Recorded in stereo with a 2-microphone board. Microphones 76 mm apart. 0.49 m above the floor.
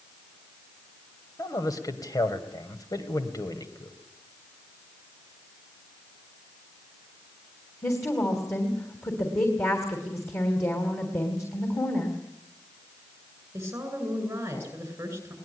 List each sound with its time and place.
1.4 s a man speaking: 55° left (ahead or behind), 3 m
7.8 s a woman speaking: 40° left (ahead or behind), 3.5 m
13.5 s a woman speaking: 30° right (ahead or behind), 8 m